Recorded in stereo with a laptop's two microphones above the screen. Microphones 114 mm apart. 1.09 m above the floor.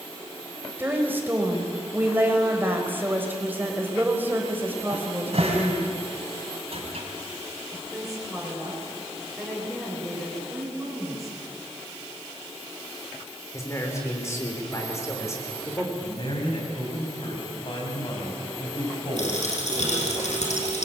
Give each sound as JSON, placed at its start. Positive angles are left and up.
{"t": 0.8, "sound": "a woman speaking", "side_deg": -20, "distance_m": 6.0}
{"t": 4.9, "sound": "a cupboard door", "side_deg": -55, "distance_m": 4.0}
{"t": 7.7, "sound": "a woman speaking", "side_deg": 0, "distance_m": 5.0}
{"t": 13.5, "sound": "a man speaking", "side_deg": 25, "distance_m": 4.0}
{"t": 16.0, "sound": "a man speaking", "side_deg": 45, "distance_m": 6.0}
{"t": 19.2, "sound": "a dropped coin", "side_deg": 80, "distance_m": 6.0}